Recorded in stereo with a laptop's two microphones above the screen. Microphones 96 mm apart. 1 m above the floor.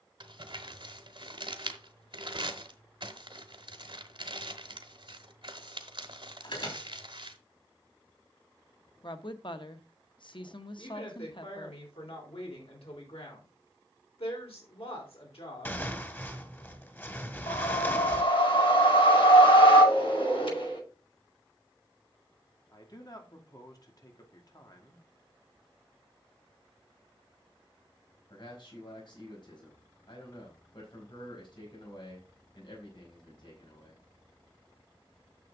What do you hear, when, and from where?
0.2 s crumpling: 60° right (ahead or behind), 1.2 m
6.4 s an alarm: 60° left (ahead or behind), 4 m
9.0 s a woman speaking: 55° left (ahead or behind), 0.9 m
10.8 s a woman speaking: 80° left, 4 m
15.7 s tearing paper: 20° left (ahead or behind), 1.1 m
17.5 s a whoosh: 70° left (ahead or behind), 8 m
22.7 s a man speaking: 45° left (ahead or behind), 2.5 m
28.3 s a man speaking: 55° left (ahead or behind), 5 m